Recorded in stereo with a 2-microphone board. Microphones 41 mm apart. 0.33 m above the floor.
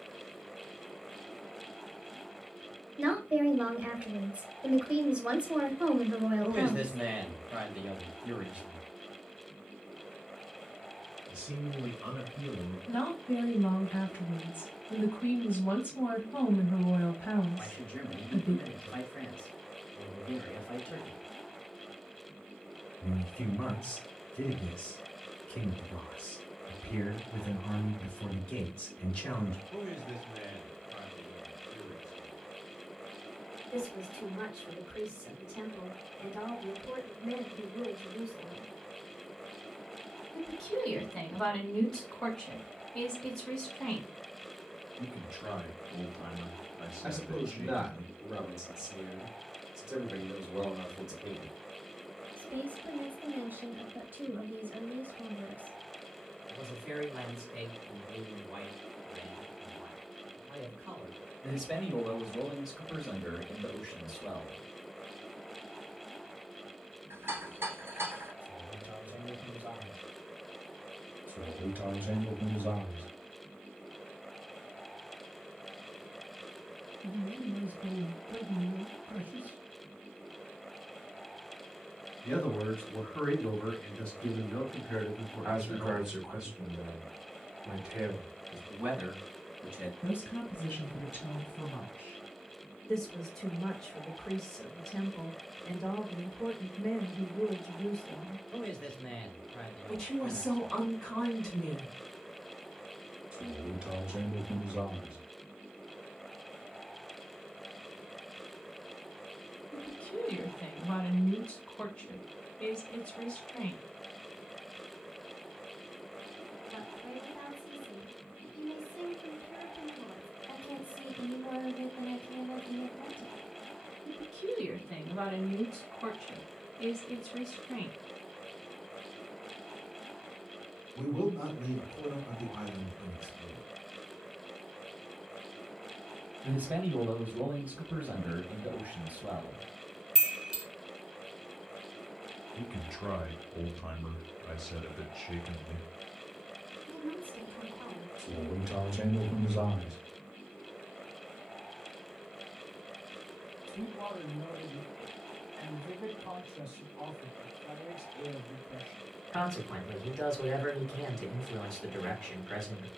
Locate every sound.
3.0 s a woman speaking: 30° right (ahead or behind), 1.0 m
6.4 s a man speaking: 30° right (ahead or behind), 1.0 m
11.3 s a man speaking: 20° right (ahead or behind), 1.1 m
12.9 s a woman speaking: 50° left (ahead or behind), 1.5 m
17.6 s a man speaking: 25° left (ahead or behind), 1.6 m
23.0 s a man speaking: 20° left (ahead or behind), 0.9 m
29.7 s a man speaking: 10° right (ahead or behind), 2 m
33.7 s a woman speaking: 25° right (ahead or behind), 2 m
40.3 s a woman speaking: 10° left (ahead or behind), 1.9 m
45.0 s a man speaking: 10° right (ahead or behind), 1.8 m
47.0 s a man speaking: 15° right (ahead or behind), 1.4 m
52.4 s a woman speaking: 55° right (ahead or behind), 1.4 m
56.5 s a man speaking: centre (ahead or behind), 2.5 m
61.4 s a man speaking: 5° right (ahead or behind), 1.4 m
67.1 s a rattle: 75° right (ahead or behind), 1.6 m
68.4 s a man speaking: 40° right (ahead or behind), 1.1 m
71.3 s a man speaking: 45° right (ahead or behind), 1.6 m
77.0 s a man speaking: 45° right (ahead or behind), 1.4 m
82.2 s a man speaking: 25° left (ahead or behind), 2 m
85.4 s a man speaking: 20° right (ahead or behind), 1.9 m
88.7 s a man speaking: 20° right (ahead or behind), 2 m
90.0 s a woman speaking: 50° left (ahead or behind), 2.5 m
92.9 s a woman speaking: 10° left (ahead or behind), 0.9 m
98.5 s a man speaking: 20° left (ahead or behind), 0.9 m
99.9 s a woman speaking: 10° left (ahead or behind), 1.5 m
103.3 s a man speaking: 15° right (ahead or behind), 2 m
109.7 s a woman speaking: 25° left (ahead or behind), 0.8 m
116.7 s a woman speaking: centre (ahead or behind), 3 m
120.5 s a woman speaking: 45° left (ahead or behind), 2 m
124.0 s a woman speaking: 5° left (ahead or behind), 1.8 m
130.9 s a man speaking: 10° right (ahead or behind), 2.5 m
136.4 s a man speaking: 40° right (ahead or behind), 1.1 m
140.2 s a chime: 10° right (ahead or behind), 1.4 m
142.6 s a man speaking: centre (ahead or behind), 0.9 m
146.9 s a woman speaking: 55° right (ahead or behind), 1.7 m
148.2 s a man speaking: 5° right (ahead or behind), 1.0 m
153.7 s a man speaking: 15° right (ahead or behind), 2.5 m
159.3 s a man speaking: 10° left (ahead or behind), 2 m